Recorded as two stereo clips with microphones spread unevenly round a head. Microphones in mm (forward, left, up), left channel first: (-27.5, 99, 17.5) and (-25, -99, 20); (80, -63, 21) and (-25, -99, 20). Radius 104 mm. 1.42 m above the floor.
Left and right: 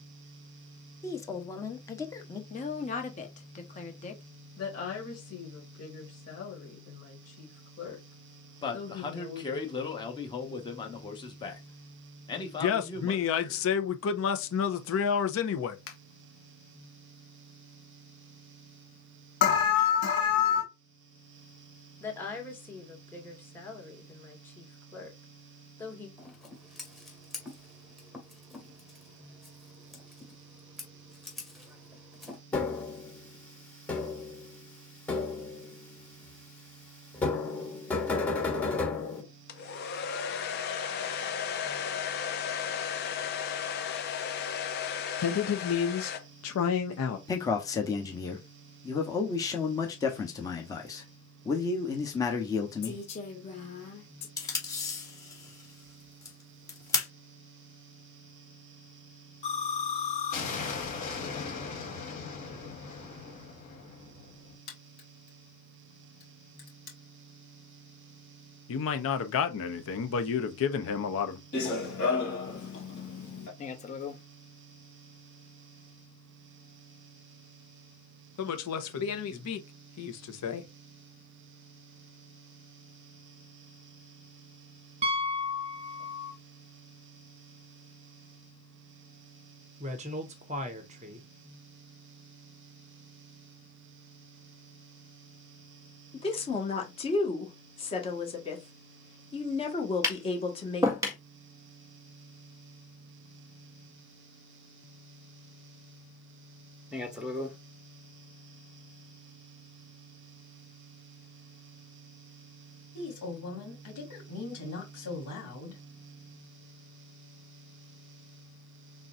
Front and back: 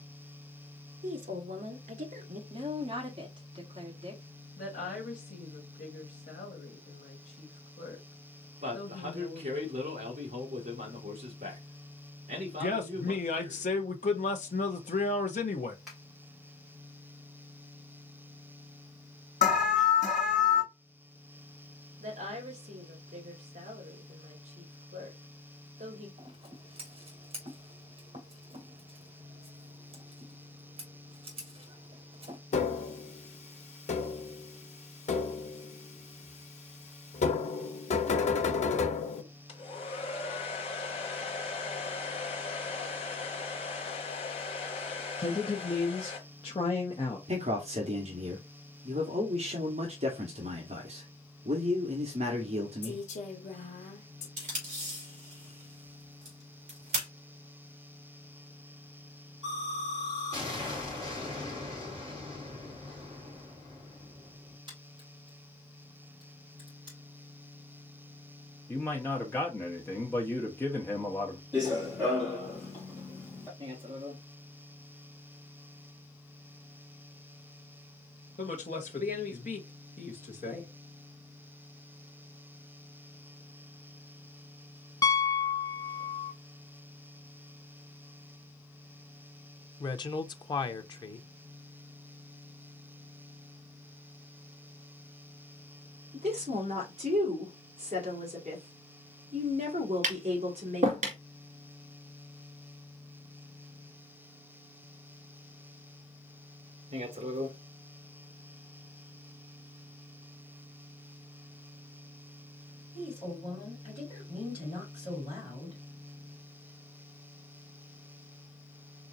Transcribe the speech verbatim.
Please, old woman, I did not mean... No, not a bit, declared Dick. That I receive a bigger salary than my chief clerk. But the hunter carried little Elby home with him on the horse's back. And he found Yes, me, I'd hunter. say we couldn't last another three hours anyway. That I receive a bigger salary than my chief clerk, though he... Tentative means trying out. Pencroft, said the engineer, you have always shown much deference to my advice. Will you, in this matter, yield to me? D J Rat. You might not have gotten anything, but you'd have given him a lot of... So much less for the enemy's beak, he used to say. Right. Reginald's choir tree. This will not do, said Elizabeth. You never will be able to make... Please, old woman, I did not mean to knock so loud.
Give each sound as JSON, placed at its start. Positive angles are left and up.
{"t": 1.0, "sound": "a woman speaking", "azimuth_deg": 165, "distance_m": 1.0}
{"t": 2.5, "sound": "a woman speaking", "azimuth_deg": 145, "distance_m": 1.2}
{"t": 4.6, "sound": "a woman speaking", "azimuth_deg": 50, "distance_m": 1.7}
{"t": 8.6, "sound": "a man speaking", "azimuth_deg": 160, "distance_m": 1.4}
{"t": 12.6, "sound": "a man speaking", "azimuth_deg": 65, "distance_m": 0.7}
{"t": 15.9, "sound": "a finger snap", "azimuth_deg": 110, "distance_m": 1.5}
{"t": 19.4, "sound": "an alarm", "azimuth_deg": 50, "distance_m": 2.0}
{"t": 22.0, "sound": "a woman speaking", "azimuth_deg": 170, "distance_m": 1.9}
{"t": 26.2, "sound": "scissors", "azimuth_deg": 180, "distance_m": 1.5}
{"t": 32.5, "sound": "tapping", "azimuth_deg": 10, "distance_m": 1.1}
{"t": 39.5, "sound": "a hair dryer", "azimuth_deg": 60, "distance_m": 0.7}
{"t": 45.2, "sound": "a man speaking", "azimuth_deg": 80, "distance_m": 0.7}
{"t": 47.3, "sound": "a man speaking", "azimuth_deg": 165, "distance_m": 1.1}
{"t": 52.8, "sound": "a woman speaking", "azimuth_deg": 30, "distance_m": 1.1}
{"t": 54.4, "sound": "tape being pulled", "azimuth_deg": 165, "distance_m": 2.0}
{"t": 59.4, "sound": "an explosion", "azimuth_deg": 140, "distance_m": 3.0}
{"t": 64.7, "sound": "a crack", "azimuth_deg": 130, "distance_m": 2.5}
{"t": 68.7, "sound": "a man speaking", "azimuth_deg": 100, "distance_m": 0.8}
{"t": 71.5, "sound": "running footsteps", "azimuth_deg": 120, "distance_m": 2.5}
{"t": 73.6, "sound": "a man speaking", "azimuth_deg": 145, "distance_m": 0.8}
{"t": 78.4, "sound": "a woman speaking", "azimuth_deg": 75, "distance_m": 0.9}
{"t": 85.0, "sound": "a piano", "azimuth_deg": -30, "distance_m": 1.4}
{"t": 89.8, "sound": "a man speaking", "azimuth_deg": -30, "distance_m": 0.6}
{"t": 96.1, "sound": "a woman speaking", "azimuth_deg": 155, "distance_m": 1.8}
{"t": 100.0, "sound": "tapping", "azimuth_deg": -165, "distance_m": 1.7}
{"t": 106.9, "sound": "a man speaking", "azimuth_deg": -175, "distance_m": 1.0}
{"t": 113.0, "sound": "a woman speaking", "azimuth_deg": 80, "distance_m": 2.5}